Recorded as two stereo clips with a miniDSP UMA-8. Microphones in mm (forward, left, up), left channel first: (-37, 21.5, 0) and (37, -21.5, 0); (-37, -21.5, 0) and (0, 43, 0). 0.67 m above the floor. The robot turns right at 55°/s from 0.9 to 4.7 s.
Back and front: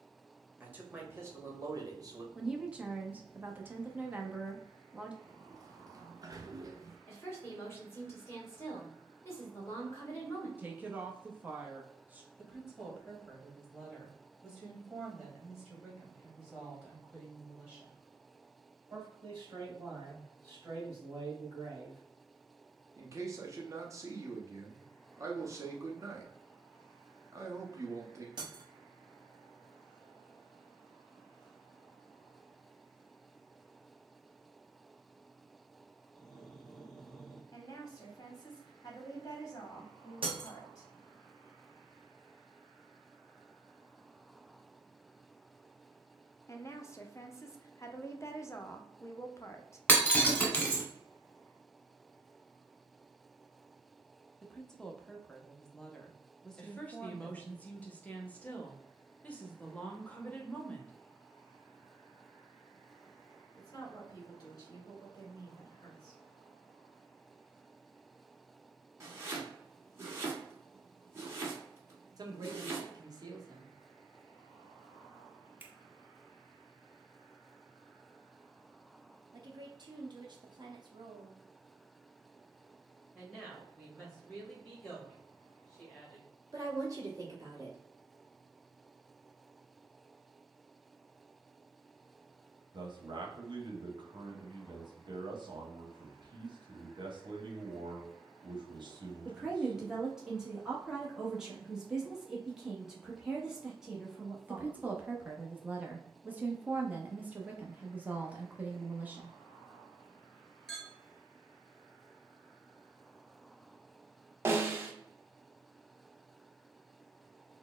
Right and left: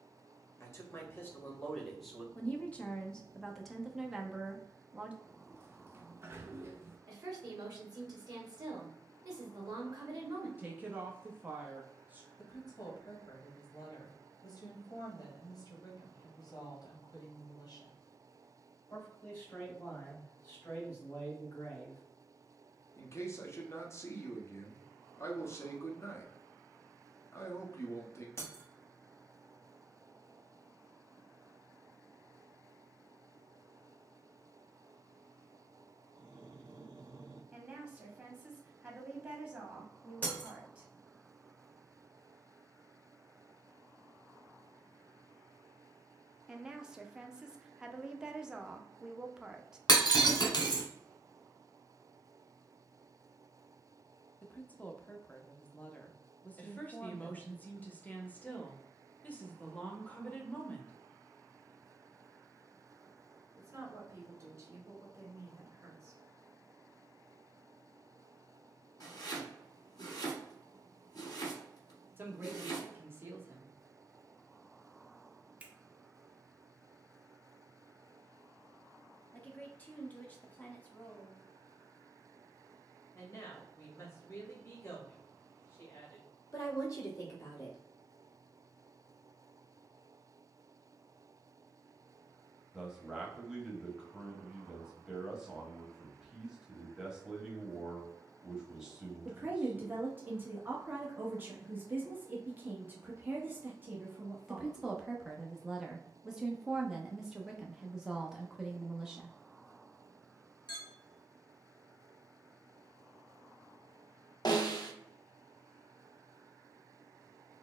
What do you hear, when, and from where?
0.6 s a man speaking: 95° right, 1.0 m; by 2.2 s 20° right, 1.0 m
2.4 s a woman speaking: 105° right, 0.6 m; by 5.1 s 25° left, 0.6 m
5.2 s a sliding door: 10° left, 0.5 m
7.1 s a woman speaking: 90° left, 1.5 m
10.6 s a woman speaking: 20° left, 0.7 m
12.4 s a woman speaking: 110° right, 1.4 m
18.9 s a man speaking: 75° right, 1.9 m
23.0 s a man speaking: 75° right, 0.9 m
28.4 s breaking glass: 65° right, 0.9 m
36.1 s breathing: 60° left, 1.3 m
37.5 s a woman speaking: 120° left, 1.2 m
40.2 s breaking glass: 50° right, 1.2 m
46.5 s a woman speaking: 135° left, 0.5 m
49.9 s breaking glass: 140° right, 1.0 m
54.4 s a woman speaking: 140° right, 0.6 m
56.6 s a woman speaking: 160° right, 0.8 m
63.6 s a woman speaking: 105° left, 1.9 m
69.0 s chopping: 90° right, 1.5 m
72.2 s a man speaking: 5° left, 0.9 m
75.6 s a finger snap: 10° left, 0.6 m
79.3 s a woman speaking: 50° right, 1.0 m
83.2 s a woman speaking: 130° right, 1.1 m
86.5 s a woman speaking: 80° right, 1.6 m
92.7 s a man speaking: 20° right, 1.1 m
99.2 s a woman speaking: 45° left, 0.9 m
104.5 s a woman speaking: 5° right, 0.6 m
110.7 s a clink: 115° right, 1.9 m
114.5 s a snare drum: 95° right, 0.8 m